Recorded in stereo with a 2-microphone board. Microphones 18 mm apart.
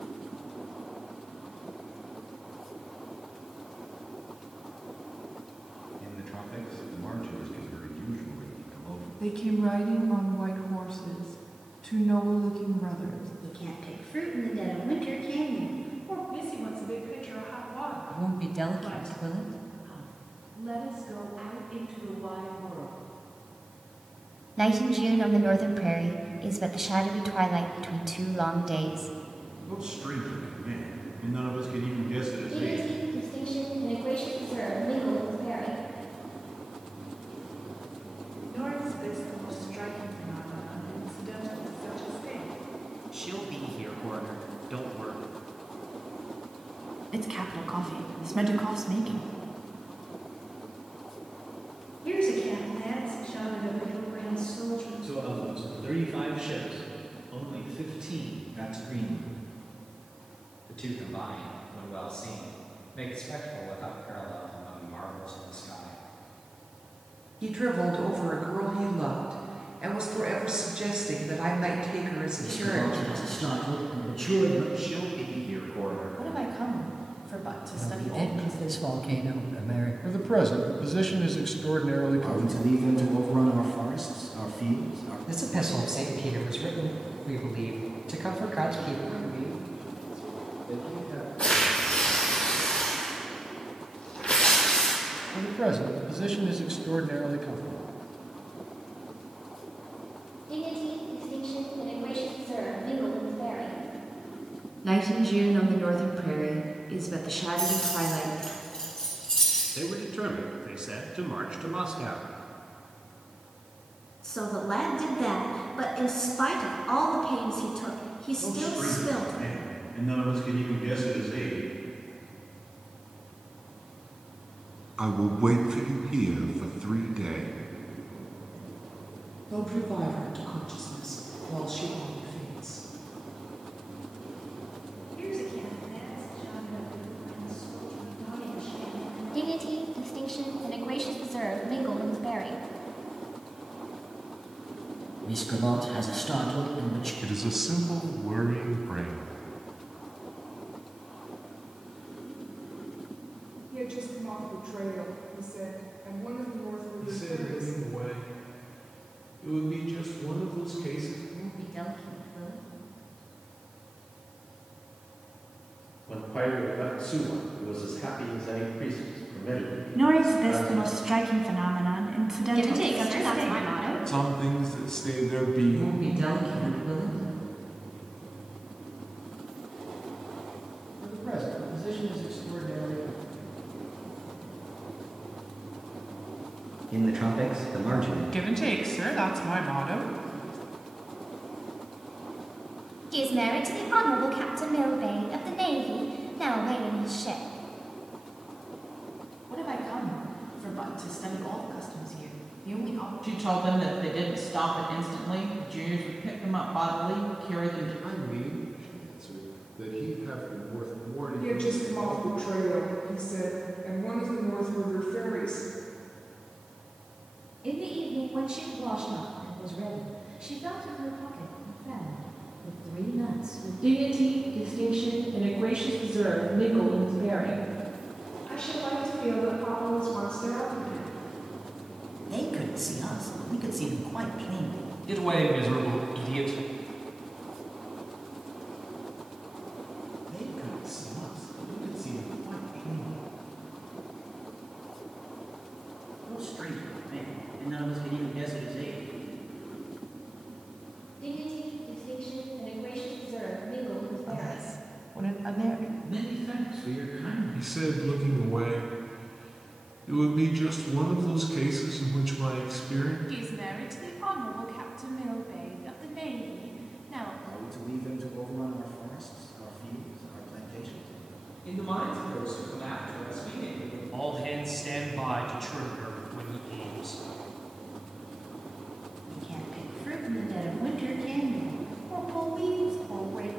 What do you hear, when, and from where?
6.0 s a man speaking: 35° left (ahead or behind), 1.9 m
9.2 s a woman speaking: 35° left (ahead or behind), 1.3 m
13.4 s a woman speaking: 50° left (ahead or behind), 3 m
16.3 s a woman speaking: 60° left (ahead or behind), 3 m
18.1 s a woman speaking: 15° left (ahead or behind), 1.0 m
19.8 s a woman speaking: 55° right (ahead or behind), 2.5 m
24.6 s a woman speaking: 20° right (ahead or behind), 1.0 m
29.7 s a man speaking: 50° right (ahead or behind), 2 m
32.5 s a woman speaking: 70° left (ahead or behind), 4.5 m
38.5 s a woman speaking: 5° right (ahead or behind), 4 m
43.1 s a man speaking: 20° right (ahead or behind), 2.0 m
47.1 s a woman speaking: 30° right (ahead or behind), 1.5 m
52.0 s a woman speaking: 70° left (ahead or behind), 4 m
55.0 s a man speaking: 40° right (ahead or behind), 4 m
60.7 s a man speaking: 60° left (ahead or behind), 4 m
67.4 s a woman speaking: 55° right (ahead or behind), 3 m
72.4 s a man speaking: 30° left (ahead or behind), 2.5 m
74.7 s a man speaking: 20° right (ahead or behind), 3.5 m
76.2 s a woman speaking: 15° right (ahead or behind), 1.4 m
77.8 s a man speaking: 5° left (ahead or behind), 1.1 m
80.0 s a man speaking: 20° left (ahead or behind), 1.0 m
82.2 s a man speaking: 15° right (ahead or behind), 1.9 m
85.3 s a man speaking: 35° right (ahead or behind), 1.7 m
89.1 s a man speaking: 60° right (ahead or behind), 5 m
91.4 s tearing paper: 75° left (ahead or behind), 2.5 m
95.3 s a man speaking: 30° right (ahead or behind), 1.1 m
100.5 s a woman speaking: 45° left (ahead or behind), 5.5 m
104.8 s a woman speaking: 10° left (ahead or behind), 2 m
107.6 s keys jangling: 40° left (ahead or behind), 5 m
109.8 s a man speaking: 50° right (ahead or behind), 2.0 m
114.2 s a woman speaking: 35° left (ahead or behind), 2.5 m
118.4 s a man speaking: 35° left (ahead or behind), 5 m
125.0 s a man speaking: 45° right (ahead or behind), 1.7 m
129.5 s a woman speaking: 25° left (ahead or behind), 3.5 m
135.2 s a woman speaking: 65° left (ahead or behind), 5 m
139.3 s a woman speaking: 20° left (ahead or behind), 1.3 m
145.2 s a man speaking: 15° left (ahead or behind), 1.4 m
147.2 s a man speaking: 15° right (ahead or behind), 1.2 m
153.7 s a woman speaking: 65° right (ahead or behind), 5.5 m
157.0 s a man speaking: 15° left (ahead or behind), 4 m
161.3 s a woman speaking: 25° left (ahead or behind), 3 m
166.1 s a man speaking: 65° left (ahead or behind), 4 m
169.9 s a woman speaking: 25° right (ahead or behind), 1.4 m
172.6 s a woman speaking: 40° right (ahead or behind), 2 m
174.1 s a man speaking: 35° left (ahead or behind), 1.4 m
175.7 s a woman speaking: 65° right (ahead or behind), 2.5 m
181.0 s a man speaking: 30° right (ahead or behind), 2.0 m
186.9 s a man speaking: 45° right (ahead or behind), 2.5 m
188.3 s a woman speaking: 30° left (ahead or behind), 1.2 m
193.1 s a woman speaking: 5° left (ahead or behind), 1.2 m
199.5 s a woman speaking: 35° left (ahead or behind), 2 m
203.2 s a woman speaking: 5° left (ahead or behind), 1.4 m
208.0 s a man speaking: 40° right (ahead or behind), 2.5 m
211.4 s a woman speaking: 75° left (ahead or behind), 5 m
217.6 s a woman speaking: 60° right (ahead or behind), 5.5 m
223.8 s a woman speaking: 60° right (ahead or behind), 2.5 m
228.5 s a woman speaking: 55° left (ahead or behind), 6 m
232.3 s a man speaking: centre (ahead or behind), 1.8 m
235.1 s a man speaking: 30° left (ahead or behind), 2.0 m
240.3 s a man speaking: 15° right (ahead or behind), 1.7 m
246.3 s a man speaking: 30° right (ahead or behind), 3.5 m
251.2 s a woman speaking: 60° left (ahead or behind), 5 m
254.3 s a woman speaking: 25° right (ahead or behind), 1.4 m
256.0 s a man speaking: 55° right (ahead or behind), 2.5 m
257.5 s a man speaking: 10° right (ahead or behind), 2 m
263.3 s a woman speaking: 15° right (ahead or behind), 1.8 m
267.4 s a man speaking: 20° left (ahead or behind), 3 m
271.6 s a man speaking: 75° left (ahead or behind), 5.5 m
274.1 s a man speaking: 15° left (ahead or behind), 1.9 m
279.3 s a woman speaking: 25° right (ahead or behind), 1.7 m